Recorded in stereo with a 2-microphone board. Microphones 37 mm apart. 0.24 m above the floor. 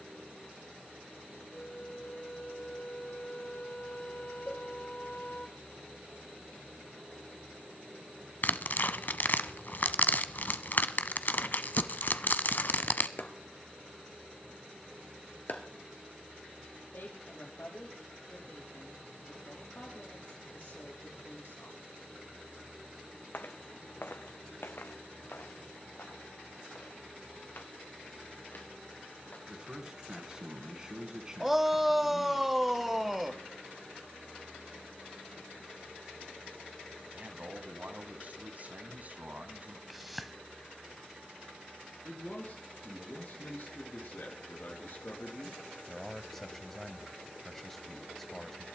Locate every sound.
1.5 s a flute: 55° left (ahead or behind), 1.5 m
4.5 s a cowbell: 65° left (ahead or behind), 3 m
8.4 s tearing paper: 55° left (ahead or behind), 0.6 m
13.2 s chopping: 55° left (ahead or behind), 1.8 m
16.9 s a woman speaking: 80° left, 7 m
23.3 s footsteps: 65° left (ahead or behind), 1.2 m; by 29.4 s 55° left (ahead or behind), 3.5 m
29.5 s a man speaking: 20° right (ahead or behind), 2.5 m
31.4 s a shout: 5° right (ahead or behind), 0.9 m
37.1 s a man speaking: 45° right (ahead or behind), 1.7 m
39.9 s a whoosh: centre (ahead or behind), 0.7 m
42.0 s a man speaking: 60° left (ahead or behind), 4 m
45.9 s a man speaking: 5° left (ahead or behind), 1.0 m